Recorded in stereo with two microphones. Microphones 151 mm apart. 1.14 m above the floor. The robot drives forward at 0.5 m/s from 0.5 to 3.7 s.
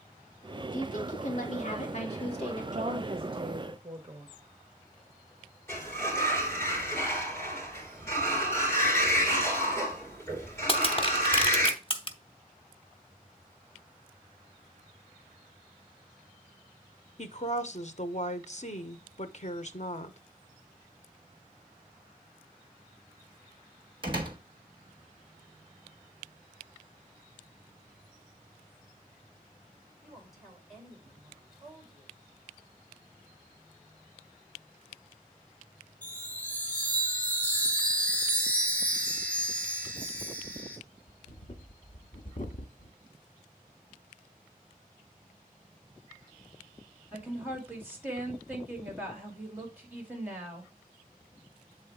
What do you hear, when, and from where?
0.7 s a woman speaking: 60° left (ahead or behind), 2 m; by 2.6 s 45° left (ahead or behind), 2.5 m
2.7 s a woman speaking: 55° right (ahead or behind), 0.5 m; by 4.3 s 30° right (ahead or behind), 0.9 m
5.7 s a sliding door: 15° left (ahead or behind), 4 m
10.7 s crushing: 35° left (ahead or behind), 0.8 m
17.2 s a woman speaking: 50° left (ahead or behind), 0.8 m
24.0 s a door slam: 30° right (ahead or behind), 1.4 m
30.0 s a woman speaking: centre (ahead or behind), 4.5 m
36.0 s a chime: 10° left (ahead or behind), 3 m
41.1 s breathing: 55° left (ahead or behind), 0.8 m
47.1 s a woman speaking: 15° right (ahead or behind), 2.5 m